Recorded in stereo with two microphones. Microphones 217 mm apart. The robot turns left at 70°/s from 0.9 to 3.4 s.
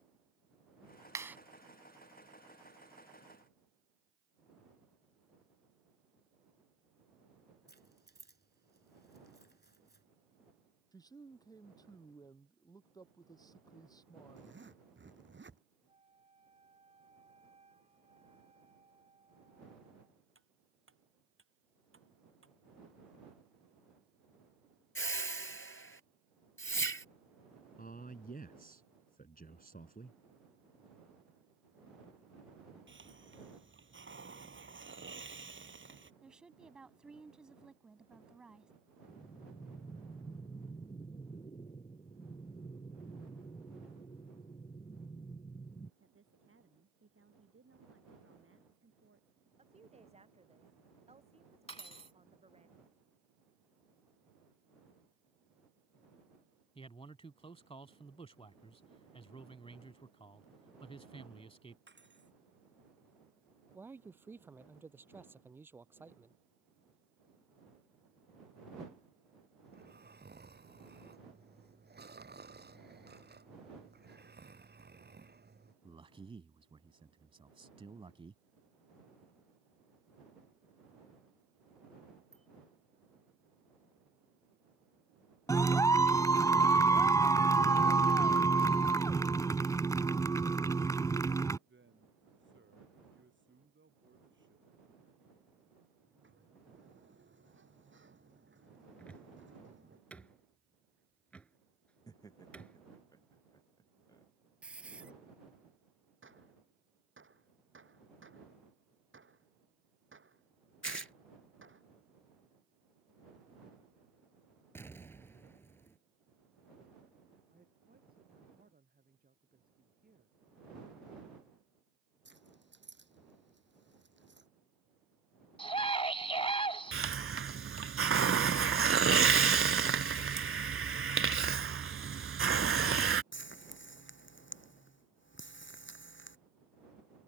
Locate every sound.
1.1 s a clap: 15° right (ahead or behind); by 1.4 s 10° right (ahead or behind)
7.7 s keys jangling: 50° left (ahead or behind)
10.9 s a man speaking: 15° left (ahead or behind)
14.4 s a zipper: 60° right (ahead or behind)
15.9 s a flute: 30° right (ahead or behind)
20.4 s cutlery clinking: 70° right (ahead or behind)
24.9 s a whoosh: 75° left (ahead or behind)
27.8 s a man speaking: 45° left (ahead or behind)
32.9 s a hiss: 65° right (ahead or behind)
36.2 s a woman speaking: 5° right (ahead or behind)
39.1 s breathing: 25° left (ahead or behind)
46.0 s a woman speaking: 80° right
49.6 s a woman speaking: 30° right (ahead or behind)
51.7 s cutlery clinking: 30° left (ahead or behind)
56.8 s a man speaking: 25° left (ahead or behind)
61.9 s cutlery clinking: 60° right (ahead or behind)
63.7 s a man speaking: 10° right (ahead or behind)
69.7 s snoring: 50° right (ahead or behind)
75.8 s a man speaking: 25° right (ahead or behind)
82.3 s a bicycle bell: 85° right
85.5 s a clap: 15° left (ahead or behind)
91.7 s a man speaking: 60° right (ahead or behind)
96.0 s a sliding door: 65° right (ahead or behind)
99.0 s a cupboard door: 5° left (ahead or behind)
102.1 s laughter: 15° left (ahead or behind)
104.6 s a hiss: 5° right (ahead or behind)
106.2 s a gunshot: 65° right (ahead or behind)
110.8 s tearing paper: 70° left (ahead or behind)
114.8 s an explosion: 10° left (ahead or behind)
117.5 s a woman speaking: 45° right (ahead or behind)
122.2 s keys jangling: 60° right (ahead or behind)
125.6 s a scream: 25° left (ahead or behind)
126.9 s a hiss: 75° right (ahead or behind)
133.3 s frying: 65° left (ahead or behind)